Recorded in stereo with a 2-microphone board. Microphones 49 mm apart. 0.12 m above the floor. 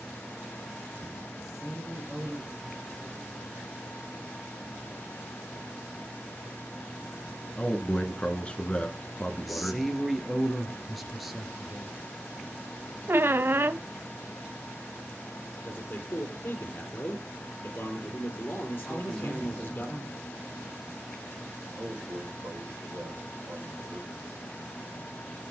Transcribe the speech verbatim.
I won't blame Carlos for that. Poppy butter. Savory odor is perceptible. That's if they could think it that way. The farmer who lived along is how many animals has died. I won't blame Carlos for that.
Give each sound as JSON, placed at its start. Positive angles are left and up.
{"t": 1.4, "sound": "a man speaking", "side_deg": -10, "distance_m": 9.5}
{"t": 7.6, "sound": "a man speaking", "side_deg": 25, "distance_m": 1.6}
{"t": 9.4, "sound": "a man speaking", "side_deg": -5, "distance_m": 2.5}
{"t": 13.1, "sound": "a squeak", "side_deg": -50, "distance_m": 0.6}
{"t": 15.6, "sound": "a man speaking", "side_deg": 40, "distance_m": 3.5}
{"t": 18.9, "sound": "a woman speaking", "side_deg": 10, "distance_m": 7.0}
{"t": 21.8, "sound": "a man speaking", "side_deg": -75, "distance_m": 5.0}